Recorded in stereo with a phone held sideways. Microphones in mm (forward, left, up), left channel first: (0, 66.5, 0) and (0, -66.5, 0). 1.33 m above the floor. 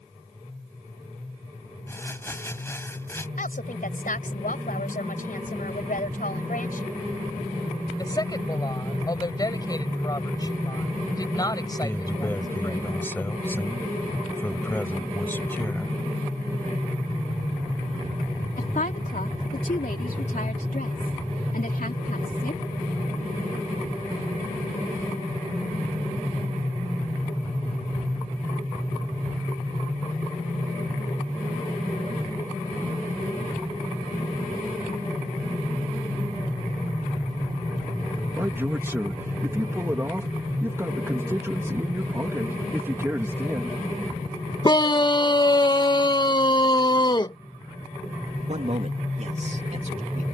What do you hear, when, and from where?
1.9 s crumpling: 15° left (ahead or behind)
3.4 s a woman speaking: 80° left
8.0 s a woman speaking: 30° left (ahead or behind)
11.8 s a man speaking: 15° left (ahead or behind)
18.6 s a woman speaking: 80° left
38.4 s a man speaking: 20° right (ahead or behind)
44.6 s a scream: 30° left (ahead or behind)
48.5 s a man speaking: 55° right (ahead or behind)